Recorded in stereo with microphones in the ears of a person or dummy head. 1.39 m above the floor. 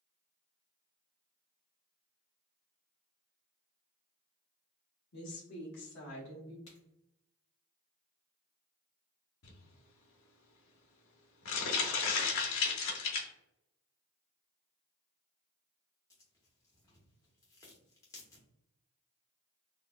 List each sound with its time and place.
5.1 s a woman speaking: 55° left (ahead or behind), 1.0 m; by 6.6 s 70° left (ahead or behind), 2.0 m
6.7 s a crack: 40° left (ahead or behind), 1.7 m
9.4 s crumpling: 65° left (ahead or behind), 0.8 m
16.1 s tearing paper: 20° left (ahead or behind), 0.8 m